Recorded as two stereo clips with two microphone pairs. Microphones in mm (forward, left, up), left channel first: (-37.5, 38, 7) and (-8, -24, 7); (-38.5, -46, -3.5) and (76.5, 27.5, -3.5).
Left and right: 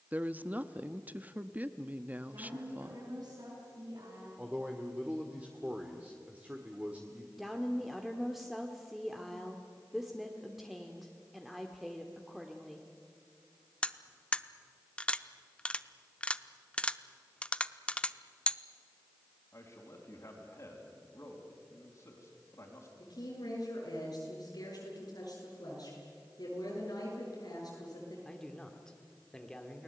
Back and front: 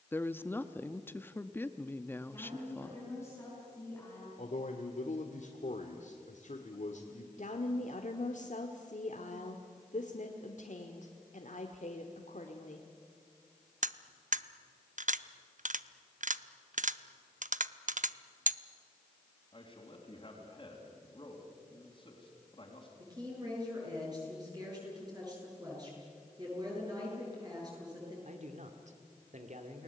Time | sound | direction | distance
0.1 | a woman speaking | 95° right | 0.8 m
2.3 | a woman speaking | 75° right | 8 m
4.4 | a man speaking | 135° right | 1.6 m
7.4 | a woman speaking | 150° right | 1.4 m
13.8 | cutlery clinking | 45° left | 0.6 m
19.5 | a man speaking | 155° left | 3.5 m
23.0 | a woman speaking | 90° left | 9 m
28.2 | a man speaking | 35° left | 1.9 m